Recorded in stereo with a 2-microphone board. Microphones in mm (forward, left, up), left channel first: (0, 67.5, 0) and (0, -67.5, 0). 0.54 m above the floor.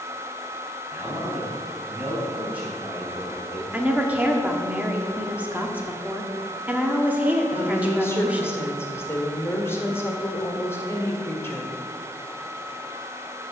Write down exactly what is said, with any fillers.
I never cared about Mary, Queen of Scots before, and I always hated the French Under Revolution. circumstances, they would merge themselves with almost any creature.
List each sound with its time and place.
0.9 s a man speaking: 10° right (ahead or behind), 3.5 m
3.7 s a woman speaking: 10° right (ahead or behind), 1.2 m
7.5 s a woman speaking: 20° left (ahead or behind), 1.4 m